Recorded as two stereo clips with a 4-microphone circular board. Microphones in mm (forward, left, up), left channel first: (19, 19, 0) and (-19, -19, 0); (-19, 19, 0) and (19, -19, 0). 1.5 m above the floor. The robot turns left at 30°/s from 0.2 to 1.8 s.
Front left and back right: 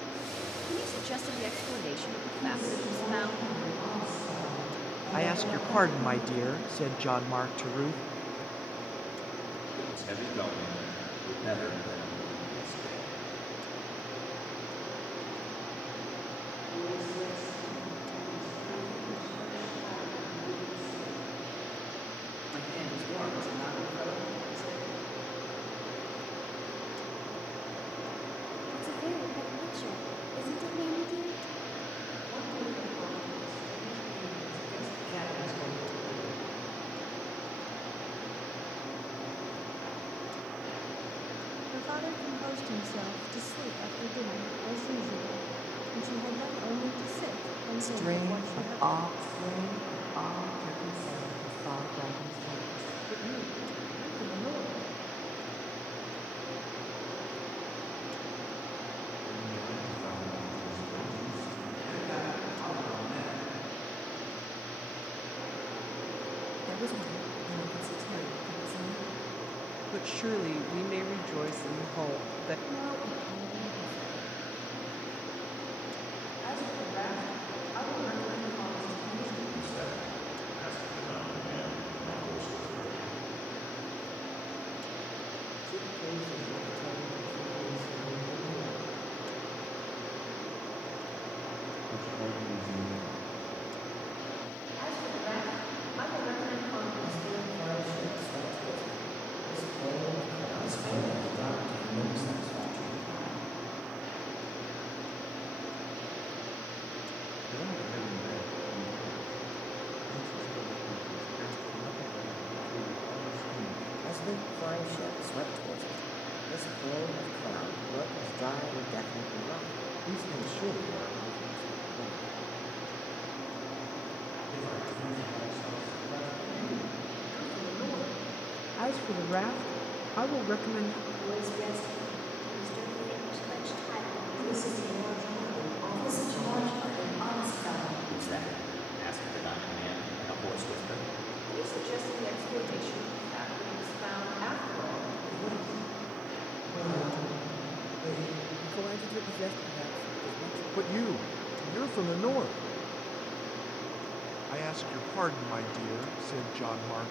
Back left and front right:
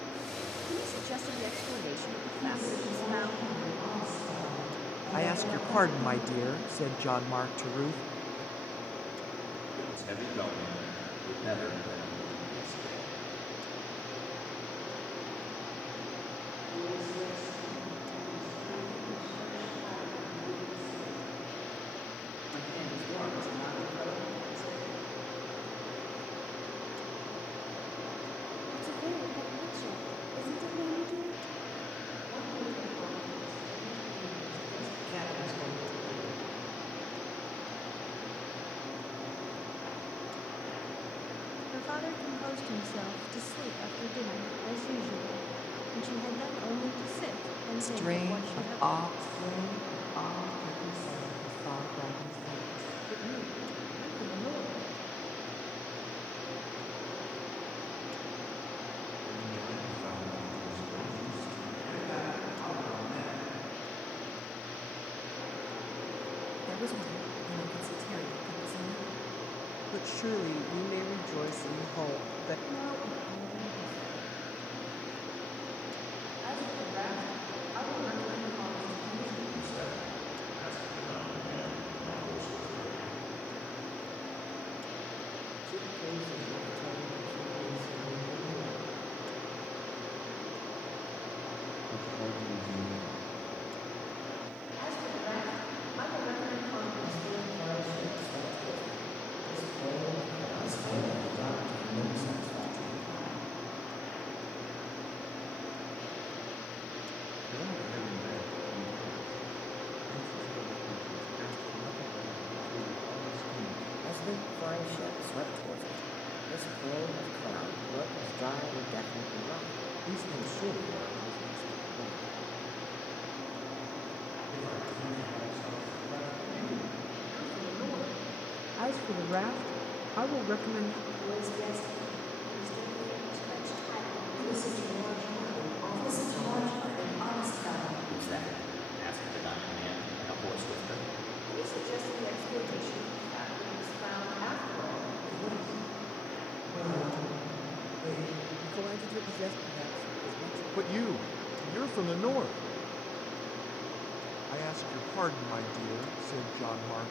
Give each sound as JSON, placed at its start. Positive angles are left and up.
{"t": 0.7, "sound": "a woman speaking", "azimuth_deg": -25, "distance_m": 1.0}
{"t": 2.4, "sound": "a woman speaking", "azimuth_deg": 95, "distance_m": 9.0}
{"t": 5.1, "sound": "a man speaking", "azimuth_deg": 110, "distance_m": 0.5}
{"t": 9.8, "sound": "a man speaking", "azimuth_deg": 90, "distance_m": 3.5}
{"t": 16.6, "sound": "a woman speaking", "azimuth_deg": 60, "distance_m": 3.5}
{"t": 22.5, "sound": "a man speaking", "azimuth_deg": 135, "distance_m": 4.0}
{"t": 28.7, "sound": "a woman speaking", "azimuth_deg": -35, "distance_m": 1.2}
{"t": 32.3, "sound": "a woman speaking", "azimuth_deg": 135, "distance_m": 6.5}
{"t": 35.0, "sound": "a man speaking", "azimuth_deg": 50, "distance_m": 6.5}
{"t": 41.7, "sound": "a woman speaking", "azimuth_deg": -145, "distance_m": 1.0}
{"t": 47.8, "sound": "a woman speaking", "azimuth_deg": -130, "distance_m": 0.7}
{"t": 49.2, "sound": "a woman speaking", "azimuth_deg": 155, "distance_m": 1.5}
{"t": 53.1, "sound": "a man speaking", "azimuth_deg": 155, "distance_m": 2.5}
{"t": 59.2, "sound": "a man speaking", "azimuth_deg": 45, "distance_m": 5.0}
{"t": 61.7, "sound": "a man speaking", "azimuth_deg": 130, "distance_m": 9.0}
{"t": 66.6, "sound": "a woman speaking", "azimuth_deg": -135, "distance_m": 1.1}
{"t": 69.9, "sound": "a woman speaking", "azimuth_deg": 150, "distance_m": 0.6}
{"t": 72.7, "sound": "a woman speaking", "azimuth_deg": 170, "distance_m": 1.7}
{"t": 76.4, "sound": "a woman speaking", "azimuth_deg": 15, "distance_m": 6.0}
{"t": 79.5, "sound": "a man speaking", "azimuth_deg": 90, "distance_m": 7.0}
{"t": 85.7, "sound": "a man speaking", "azimuth_deg": 50, "distance_m": 4.0}
{"t": 91.9, "sound": "a man speaking", "azimuth_deg": -175, "distance_m": 1.6}
{"t": 94.8, "sound": "a woman speaking", "azimuth_deg": 115, "distance_m": 7.5}
{"t": 97.0, "sound": "a man speaking", "azimuth_deg": 130, "distance_m": 8.5}
{"t": 100.6, "sound": "a man speaking", "azimuth_deg": 150, "distance_m": 5.5}
{"t": 107.5, "sound": "a man speaking", "azimuth_deg": 35, "distance_m": 1.6}
{"t": 114.0, "sound": "a man speaking", "azimuth_deg": 85, "distance_m": 1.6}
{"t": 120.1, "sound": "a man speaking", "azimuth_deg": -65, "distance_m": 1.2}
{"t": 124.5, "sound": "a man speaking", "azimuth_deg": 75, "distance_m": 7.5}
{"t": 126.4, "sound": "a man speaking", "azimuth_deg": 30, "distance_m": 4.0}
{"t": 128.7, "sound": "a woman speaking", "azimuth_deg": -5, "distance_m": 0.7}
{"t": 131.1, "sound": "a woman speaking", "azimuth_deg": 120, "distance_m": 4.0}
{"t": 134.4, "sound": "a woman speaking", "azimuth_deg": -165, "distance_m": 7.0}
{"t": 135.9, "sound": "a woman speaking", "azimuth_deg": 100, "distance_m": 5.5}
{"t": 138.1, "sound": "a man speaking", "azimuth_deg": 80, "distance_m": 3.5}
{"t": 141.5, "sound": "a woman speaking", "azimuth_deg": 150, "distance_m": 5.0}
{"t": 145.2, "sound": "a woman speaking", "azimuth_deg": 40, "distance_m": 6.0}
{"t": 148.6, "sound": "a man speaking", "azimuth_deg": -10, "distance_m": 0.9}
{"t": 150.8, "sound": "a man speaking", "azimuth_deg": 55, "distance_m": 0.6}
{"t": 154.5, "sound": "a man speaking", "azimuth_deg": 125, "distance_m": 0.6}